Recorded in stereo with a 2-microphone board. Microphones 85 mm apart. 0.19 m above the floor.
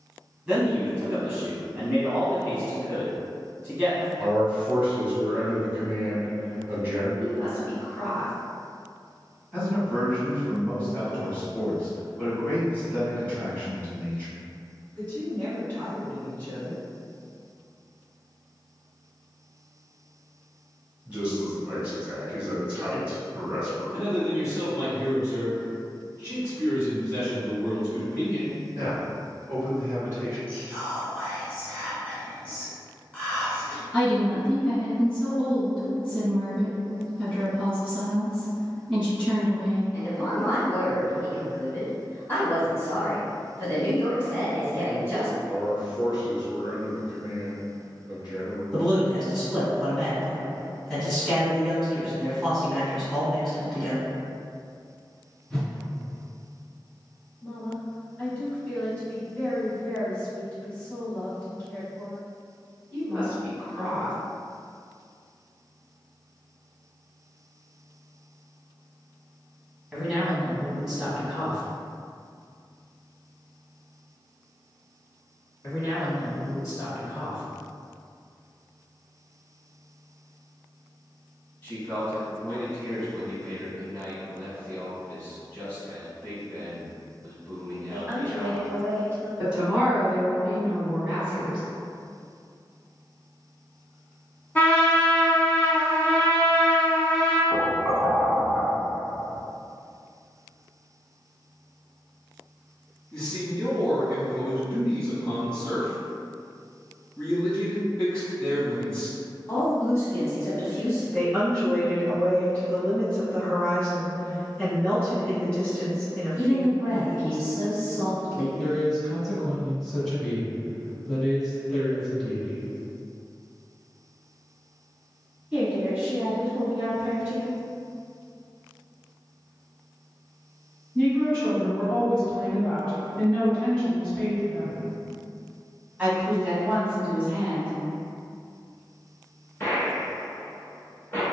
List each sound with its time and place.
0.5 s a man speaking: 15° right (ahead or behind), 1.3 m
4.2 s a man speaking: 25° right (ahead or behind), 1.0 m
7.2 s a woman speaking: 25° left (ahead or behind), 1.7 m
9.5 s a man speaking: 20° left (ahead or behind), 1.6 m
14.9 s a woman speaking: 20° left (ahead or behind), 1.5 m
21.1 s a man speaking: 15° right (ahead or behind), 1.1 m
23.9 s a man speaking: 40° left (ahead or behind), 1.8 m
28.7 s a man speaking: 30° left (ahead or behind), 1.9 m
30.5 s whispering: 20° left (ahead or behind), 1.6 m
33.9 s a woman speaking: centre (ahead or behind), 1.4 m
39.9 s a woman speaking: 25° left (ahead or behind), 1.2 m
45.5 s a man speaking: 50° left (ahead or behind), 1.7 m
48.7 s a man speaking: centre (ahead or behind), 1.6 m
55.5 s a whoosh: 10° left (ahead or behind), 1.6 m
57.4 s a woman speaking: 15° left (ahead or behind), 1.0 m
62.9 s a woman speaking: 30° left (ahead or behind), 1.7 m
69.9 s a man speaking: 5° right (ahead or behind), 1.1 m
75.6 s a man speaking: 40° left (ahead or behind), 1.6 m
81.6 s a man speaking: 20° left (ahead or behind), 1.5 m
87.9 s a woman speaking: 25° left (ahead or behind), 1.3 m
89.4 s a woman speaking: 10° right (ahead or behind), 1.0 m
94.5 s a trumpet: 20° left (ahead or behind), 0.6 m
97.5 s knocking: 15° left (ahead or behind), 1.6 m
103.1 s a man speaking: 10° left (ahead or behind), 1.5 m
109.5 s a woman speaking: 25° left (ahead or behind), 1.1 m
111.1 s a woman speaking: 15° left (ahead or behind), 1.3 m
116.4 s a woman speaking: 45° left (ahead or behind), 1.9 m
118.6 s a man speaking: 5° left (ahead or behind), 1.2 m
125.5 s a woman speaking: 20° right (ahead or behind), 1.6 m
130.9 s a woman speaking: 10° left (ahead or behind), 1.3 m
136.0 s a woman speaking: 15° right (ahead or behind), 1.0 m
139.6 s a gunshot: 30° left (ahead or behind), 0.9 m